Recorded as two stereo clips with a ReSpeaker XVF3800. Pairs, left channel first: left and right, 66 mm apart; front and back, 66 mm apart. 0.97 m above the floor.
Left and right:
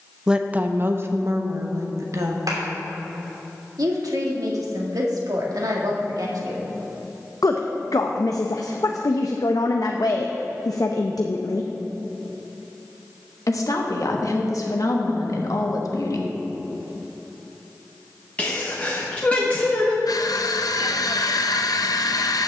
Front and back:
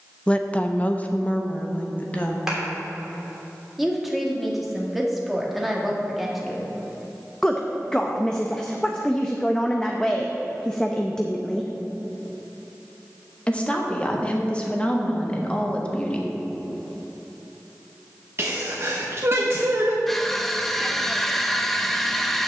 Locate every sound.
0.3 s a woman speaking: 30° right, 0.6 m; by 2.4 s 65° right, 1.6 m
2.5 s a clap: 100° right, 2.5 m
3.8 s a woman speaking: 90° right, 1.8 m
7.4 s a woman speaking: 75° left, 0.6 m
13.5 s a woman speaking: 70° left, 1.4 m
18.4 s a sneeze: 150° left, 1.1 m
20.1 s crushing: 85° left, 0.5 m